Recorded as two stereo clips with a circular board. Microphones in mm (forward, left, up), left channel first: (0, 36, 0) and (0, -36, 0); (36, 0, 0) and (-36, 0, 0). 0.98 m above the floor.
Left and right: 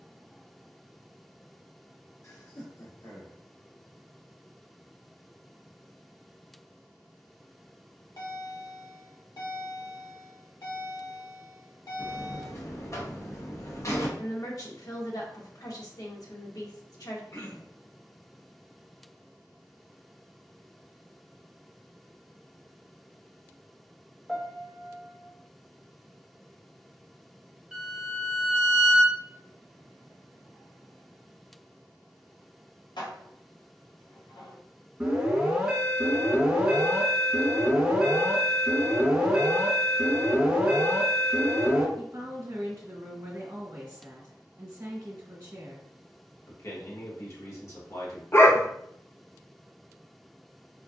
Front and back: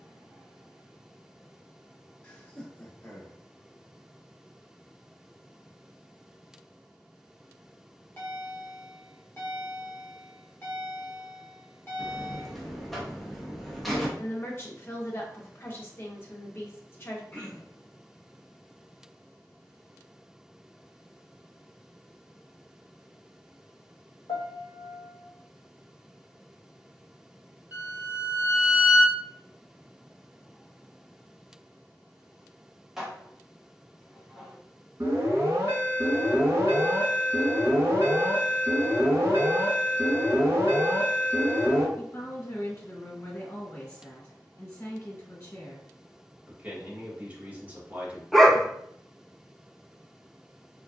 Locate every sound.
2.2 s laughter: 65° left, 0.9 m; by 3.4 s 70° left, 1.4 m
7.5 s a bell: 60° left, 1.2 m
12.0 s a buzzer: 85° left, 0.7 m
14.2 s a woman speaking: 55° left, 0.9 m
17.3 s throat clearing: 70° left, 1.4 m
24.3 s a piano: 5° left, 0.7 m
27.7 s a violin: 165° right, 1.0 m
33.0 s dishes clattering: 95° left, 0.9 m
35.0 s an alarm: 160° right, 1.6 m
42.0 s a woman speaking: 45° right, 1.0 m
46.5 s a man speaking: 120° left, 1.1 m
48.3 s a dog barking: 85° left, 0.5 m